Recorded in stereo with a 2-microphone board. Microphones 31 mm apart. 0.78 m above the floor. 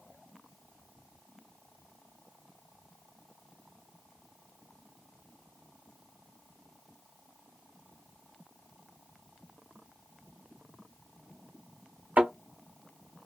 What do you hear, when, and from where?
12.2 s a thud: 75° right (ahead or behind), 3 m